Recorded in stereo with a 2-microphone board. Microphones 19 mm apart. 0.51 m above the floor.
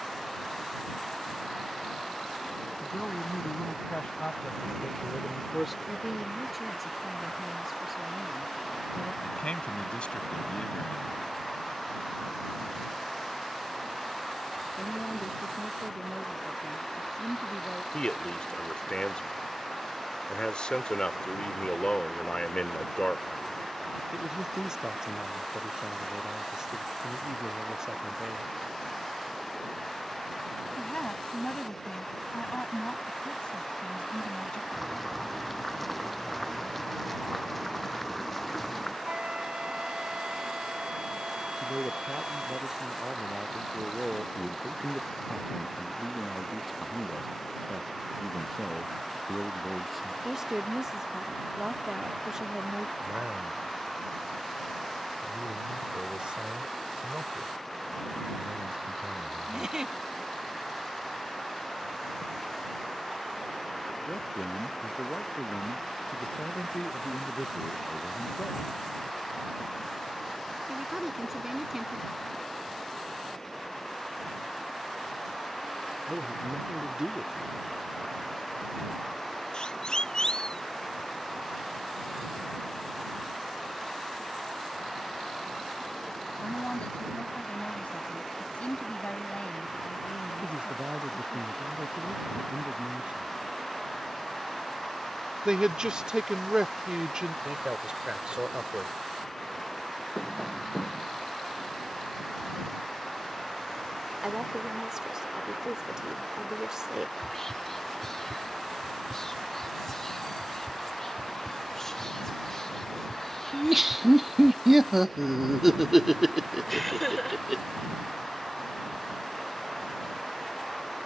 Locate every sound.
2.8 s a man speaking: 55° left (ahead or behind); by 5.8 s 10° right (ahead or behind)
5.9 s a woman speaking: 10° right (ahead or behind)
9.2 s a man speaking: 75° left (ahead or behind)
14.8 s a woman speaking: 15° left (ahead or behind)
17.9 s a man speaking: 55° left (ahead or behind)
24.1 s a man speaking: 35° right (ahead or behind)
30.8 s a woman speaking: 55° left (ahead or behind)
34.7 s boiling: 10° left (ahead or behind)
39.0 s a flute: 65° right (ahead or behind)
41.6 s a man speaking: 25° right (ahead or behind)
44.4 s a man speaking: centre (ahead or behind)
50.2 s a woman speaking: 25° right (ahead or behind)
53.0 s a man speaking: 60° right (ahead or behind)
59.5 s a giggle: 35° right (ahead or behind)
64.1 s a man speaking: 55° left (ahead or behind)
70.7 s a woman speaking: 20° right (ahead or behind)
76.0 s a man speaking: 40° right (ahead or behind)
79.5 s a siren: 40° left (ahead or behind); by 80.6 s 35° left (ahead or behind)
86.4 s a woman speaking: 75° left (ahead or behind)
90.4 s a man speaking: 60° right (ahead or behind)
95.5 s a man speaking: 40° right (ahead or behind)
97.5 s a man speaking: 45° right (ahead or behind)
100.2 s tapping: 35° left (ahead or behind)
104.2 s a woman speaking: 35° right (ahead or behind)
107.2 s whispering: 20° left (ahead or behind)
113.5 s laughter: 10° right (ahead or behind)
116.7 s laughter: 5° left (ahead or behind)